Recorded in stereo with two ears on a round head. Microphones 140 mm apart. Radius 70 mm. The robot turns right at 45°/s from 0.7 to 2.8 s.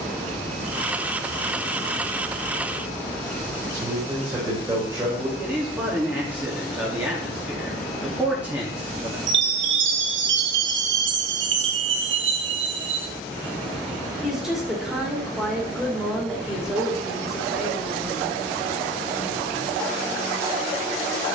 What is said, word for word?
Smooth things have to be double treble. It is but an accident of the atmosphere. The portent of He's just the kind, quiet, good man that gives all dreams a great honor.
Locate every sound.
3.6 s a man speaking: 20° right (ahead or behind), 4 m
5.4 s a man speaking: 10° right (ahead or behind), 2.5 m
9.3 s a chime: 85° right, 1.7 m
14.2 s a woman speaking: centre (ahead or behind), 4 m